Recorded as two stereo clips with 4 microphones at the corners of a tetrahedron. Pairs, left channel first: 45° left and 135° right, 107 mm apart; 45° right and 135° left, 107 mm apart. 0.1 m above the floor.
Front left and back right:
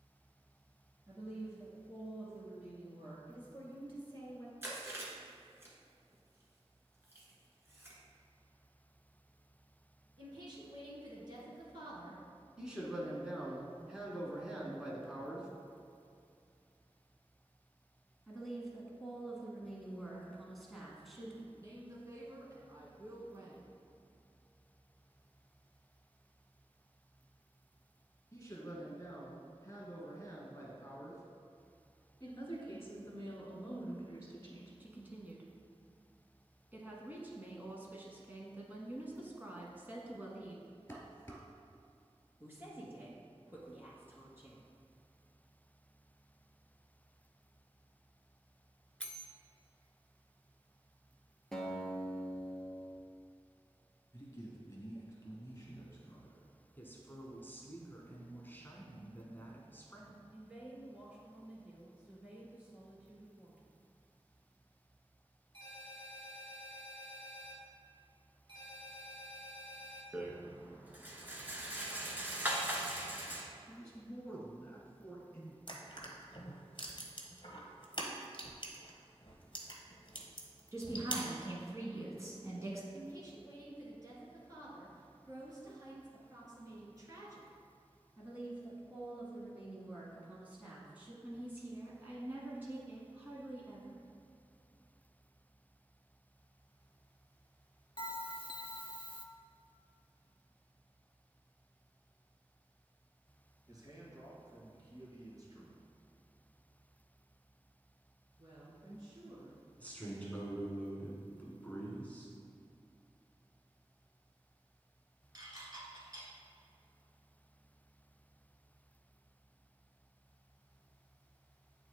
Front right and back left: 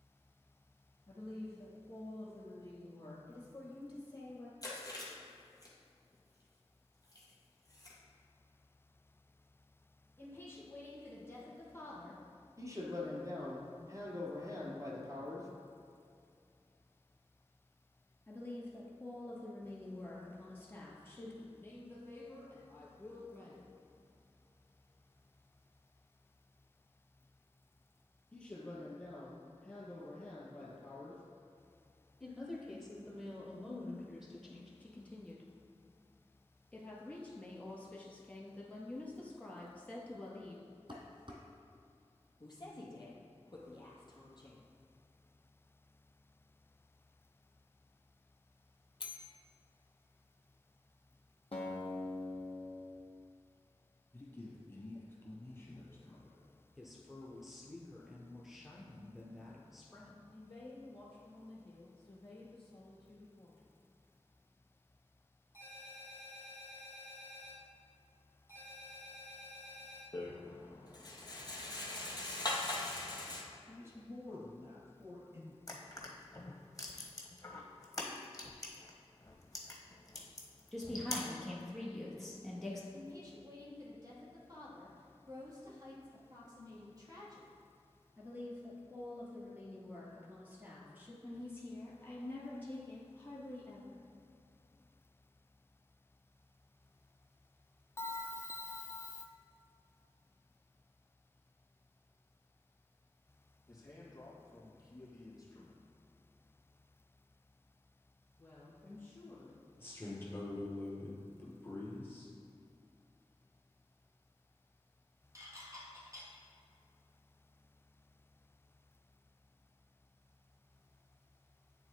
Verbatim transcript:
I believe that all of the remaining work is for you to say what impatient waiting for the death of the Father. He should run them down, hand over hand, by the powers. I believe that all of the remaining work upon a staff should name the favor, and I will grant it. He should run them down, hand over hand, by the powers. In other cases, the male alone appears to change. She continued. It hath reached me, O auspicious king, that when Yunus the scribe said to Walid, who says he did, quickly asked Han Jing. Did he give any explanation of his conduct? His fur was sleeker and more shining than that of his friend. In vain the watchman on the hill surveyed the solitude of water. It was more than that, for in just behind him came three youths, and Dick's impatient waiting for the death of the Father rose to heights approximating tragic. I believe that all of the remaining work upon a staff should, when he's here, I never take it, hardly ever. His hand dropped from the key of the instrument. Well, I'm sure. A strange note in the, the breeze.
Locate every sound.
1.1 s a woman speaking: 75° right, 1.9 m
3.3 s a woman speaking: 20° right, 2 m
4.6 s chewing: 80° right, 1.5 m
10.2 s a woman speaking: 105° right, 2 m
12.6 s a man speaking: 150° left, 1.2 m
18.3 s a woman speaking: 45° right, 1.1 m
21.6 s a woman speaking: 100° right, 1.3 m
28.3 s a man speaking: 20° left, 1.8 m
32.2 s a woman speaking: 30° left, 1.1 m
34.8 s a woman speaking: 100° right, 1.1 m
40.9 s dishes clattering: 110° left, 1.4 m
42.4 s a woman speaking: 70° right, 1.8 m
49.0 s a bell: 30° right, 0.6 m
51.5 s a guitar: 40° right, 1.1 m
54.1 s a man speaking: 5° left, 1.8 m
56.8 s a woman speaking: 55° left, 1.1 m
60.3 s a woman speaking: 60° right, 2.0 m
65.5 s a ringtone: 160° right, 1.8 m
70.1 s a rattle: 65° right, 1.0 m
73.7 s a man speaking: 110° left, 1.7 m
75.7 s crushing: 10° left, 1.1 m
80.7 s a woman speaking: 130° right, 1.4 m
82.9 s a woman speaking: straight behind, 2 m
88.2 s a woman speaking: straight behind, 1.5 m
91.2 s a woman speaking: 90° right, 1.2 m
98.0 s a bell: 15° left, 0.5 m
103.7 s a man speaking: 90° right, 1.9 m
108.4 s a woman speaking: 105° right, 1.6 m
109.8 s a man speaking: 10° right, 1.5 m
115.3 s dishes clattering: 175° right, 1.5 m